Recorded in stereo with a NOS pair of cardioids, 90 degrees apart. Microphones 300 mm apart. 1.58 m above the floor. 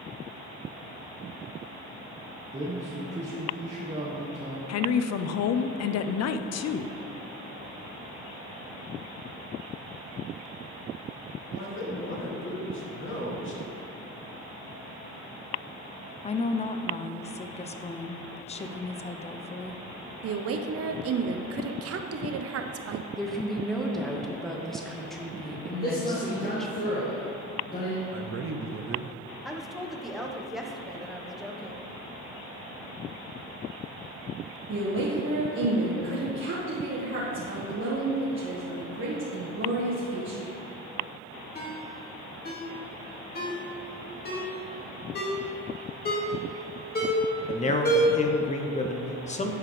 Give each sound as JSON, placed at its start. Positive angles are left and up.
{"t": 2.5, "sound": "a man speaking", "azimuth_deg": -20, "distance_m": 1.3}
{"t": 4.7, "sound": "a woman speaking", "azimuth_deg": 60, "distance_m": 0.6}
{"t": 11.5, "sound": "a man speaking", "azimuth_deg": 40, "distance_m": 2.5}
{"t": 16.2, "sound": "a woman speaking", "azimuth_deg": 20, "distance_m": 0.5}
{"t": 20.2, "sound": "a woman speaking", "azimuth_deg": -50, "distance_m": 0.7}
{"t": 23.2, "sound": "a woman speaking", "azimuth_deg": 0, "distance_m": 1.3}
{"t": 25.7, "sound": "a man speaking", "azimuth_deg": 30, "distance_m": 1.5}
{"t": 28.1, "sound": "a man speaking", "azimuth_deg": -45, "distance_m": 0.6}
{"t": 29.4, "sound": "a woman speaking", "azimuth_deg": 0, "distance_m": 1.0}
{"t": 34.7, "sound": "a woman speaking", "azimuth_deg": -40, "distance_m": 1.5}
{"t": 41.5, "sound": "a ringtone", "azimuth_deg": 30, "distance_m": 1.9}
{"t": 47.5, "sound": "a man speaking", "azimuth_deg": 25, "distance_m": 0.7}